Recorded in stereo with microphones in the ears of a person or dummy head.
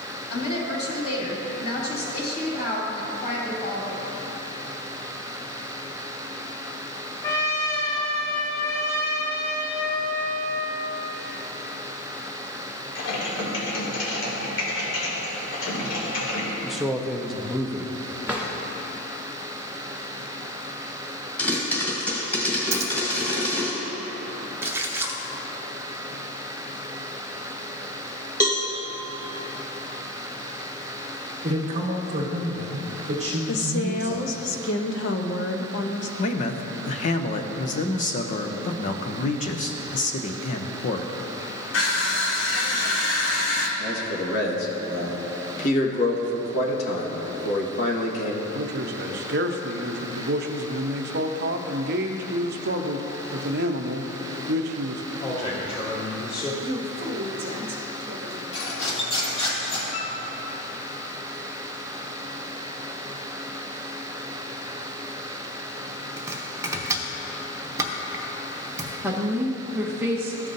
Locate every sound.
0.3 s a woman speaking: 40° left (ahead or behind), 2.5 m
7.2 s a trumpet: 25° left (ahead or behind), 2 m
12.9 s typing on a keyboard: 85° left, 2.5 m
16.6 s a man speaking: centre (ahead or behind), 0.6 m
18.3 s a drawer: 5° right (ahead or behind), 1.6 m
21.4 s a pop: 10° left (ahead or behind), 2 m
22.7 s scissors: 15° right (ahead or behind), 0.8 m
24.6 s a splash: 10° right (ahead or behind), 0.6 m
28.4 s a cowbell: 20° left (ahead or behind), 1.1 m
31.4 s a man speaking: 40° right (ahead or behind), 1.3 m
33.5 s a woman speaking: 65° left (ahead or behind), 0.7 m
36.2 s a man speaking: 45° left (ahead or behind), 0.6 m
41.7 s crushing: 70° left (ahead or behind), 0.7 m
43.8 s a man speaking: 65° left (ahead or behind), 1.3 m
48.4 s a man speaking: 60° right (ahead or behind), 0.6 m
55.2 s a man speaking: 30° left (ahead or behind), 2.5 m
56.6 s a woman speaking: 50° right (ahead or behind), 1.0 m
58.5 s cutlery clinking: 35° left (ahead or behind), 2 m
59.9 s a flute: 50° left (ahead or behind), 0.5 m
66.2 s chopping: 15° right (ahead or behind), 0.7 m
69.0 s a woman speaking: 10° right (ahead or behind), 0.8 m